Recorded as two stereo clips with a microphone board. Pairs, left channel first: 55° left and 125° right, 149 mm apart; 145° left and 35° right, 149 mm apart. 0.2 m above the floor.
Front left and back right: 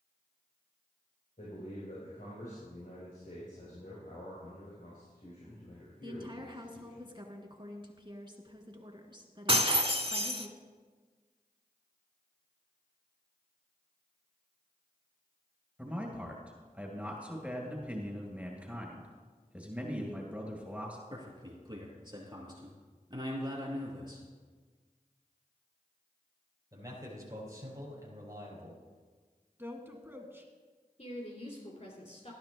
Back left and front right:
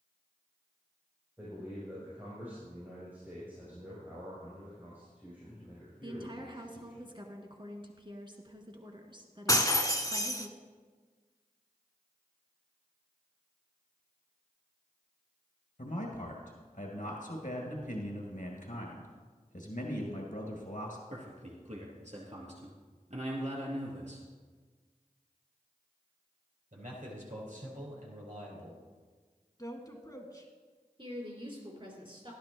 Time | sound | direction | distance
1.4 | a man speaking | 45° left | 5 m
6.0 | a woman speaking | 80° right | 1.6 m
9.5 | breaking glass | 155° right | 0.7 m
15.8 | a man speaking | 155° left | 2 m
21.1 | a man speaking | 65° right | 2.5 m
26.7 | a man speaking | 60° right | 5 m
29.6 | a woman speaking | straight behind | 1.4 m
31.0 | a woman speaking | 15° left | 3.5 m